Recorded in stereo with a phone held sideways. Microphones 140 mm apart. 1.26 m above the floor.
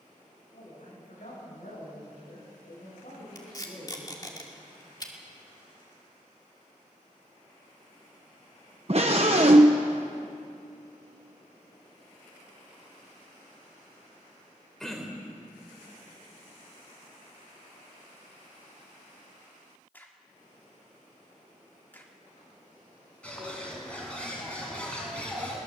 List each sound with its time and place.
0.5 s a man speaking: 80° left, 9.5 m
3.4 s tape being pulled: 30° left (ahead or behind), 2.5 m
8.9 s a scream: 50° right (ahead or behind), 1.0 m
14.8 s throat clearing: 5° left (ahead or behind), 3 m
19.9 s a crack: 15° left (ahead or behind), 2 m
23.2 s a bird: 10° left (ahead or behind), 4.5 m